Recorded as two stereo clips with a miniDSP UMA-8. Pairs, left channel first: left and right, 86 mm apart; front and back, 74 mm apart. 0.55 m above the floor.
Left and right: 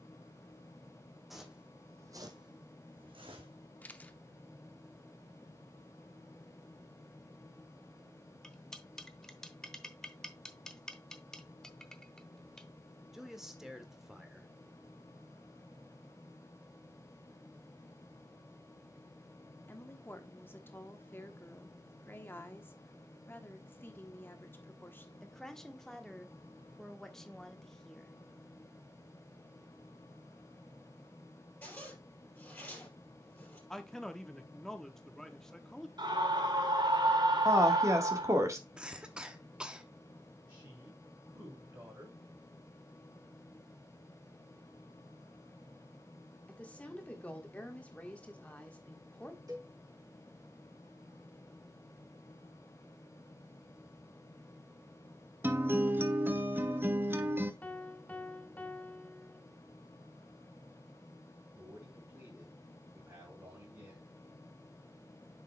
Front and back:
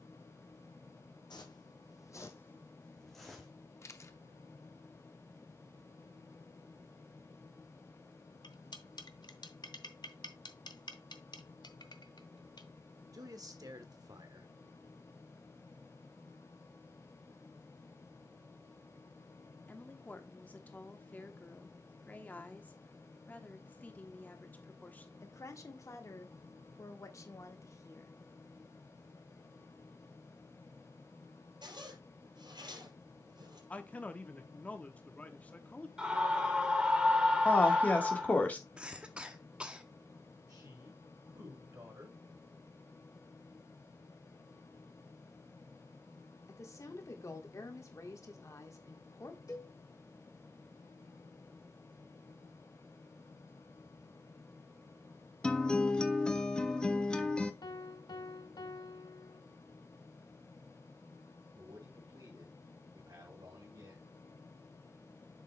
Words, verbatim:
Julia stared at the fire. Emily Horton was a tall, fair girl, gray eyes, rather exceeding the average proportion. The crunch and clatter were what she wanted to hear. I cannot even acknowledge the right of psychology. Ah, yes, of course. She, who, daughter? At the sound of the gold, Aramis raised his eyes and pointed.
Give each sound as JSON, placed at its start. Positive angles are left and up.
{"t": 1.3, "sound": "footsteps", "azimuth_deg": 0, "distance_m": 1.5}
{"t": 3.8, "sound": "a camera shutter", "azimuth_deg": 25, "distance_m": 0.7}
{"t": 8.4, "sound": "cutlery clinking", "azimuth_deg": 10, "distance_m": 1.0}
{"t": 13.1, "sound": "a man speaking", "azimuth_deg": -175, "distance_m": 1.4}
{"t": 19.7, "sound": "a woman speaking", "azimuth_deg": 50, "distance_m": 1.2}
{"t": 25.2, "sound": "a woman speaking", "azimuth_deg": 10, "distance_m": 1.2}
{"t": 31.6, "sound": "a zipper", "azimuth_deg": 165, "distance_m": 3.5}
{"t": 33.7, "sound": "a man speaking", "azimuth_deg": 15, "distance_m": 0.8}
{"t": 36.0, "sound": "a scream", "azimuth_deg": -105, "distance_m": 1.9}
{"t": 37.5, "sound": "a woman speaking", "azimuth_deg": -60, "distance_m": 1.6}
{"t": 38.8, "sound": "a cough", "azimuth_deg": -140, "distance_m": 0.8}
{"t": 40.5, "sound": "a woman speaking", "azimuth_deg": -140, "distance_m": 3.0}
{"t": 46.5, "sound": "a woman speaking", "azimuth_deg": 20, "distance_m": 1.5}
{"t": 49.5, "sound": "a cowbell", "azimuth_deg": -40, "distance_m": 4.0}
{"t": 55.4, "sound": "a guitar", "azimuth_deg": -65, "distance_m": 0.7}
{"t": 57.6, "sound": "a piano", "azimuth_deg": 20, "distance_m": 0.7}
{"t": 61.5, "sound": "a man speaking", "azimuth_deg": -150, "distance_m": 3.5}